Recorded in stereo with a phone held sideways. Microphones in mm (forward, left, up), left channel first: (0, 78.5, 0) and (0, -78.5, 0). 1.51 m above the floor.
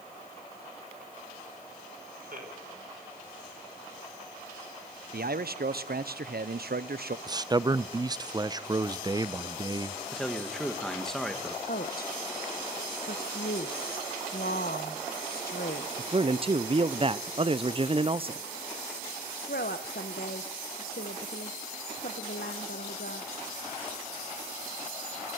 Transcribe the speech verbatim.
The Irish girl scratched her head and shrugged her shoulders. Stubborn beast flesh grows day by day. To tell you the truth, I'm sorry for the coat. Diffuse, long, straight. The Flernan, too, reeled back. Others were driven in also. Grow up someday, he said bitterly, putting the land on the grass.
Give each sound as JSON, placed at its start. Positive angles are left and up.
{"t": 2.2, "sound": "a man speaking", "side_deg": -65, "distance_m": 5.0}
{"t": 5.1, "sound": "a man speaking", "side_deg": -75, "distance_m": 0.8}
{"t": 7.3, "sound": "a man speaking", "side_deg": -25, "distance_m": 0.6}
{"t": 10.1, "sound": "a man speaking", "side_deg": 5, "distance_m": 2.0}
{"t": 11.7, "sound": "a woman speaking", "side_deg": 75, "distance_m": 1.2}
{"t": 16.0, "sound": "a man speaking", "side_deg": -35, "distance_m": 0.6}
{"t": 19.5, "sound": "a woman speaking", "side_deg": 80, "distance_m": 1.2}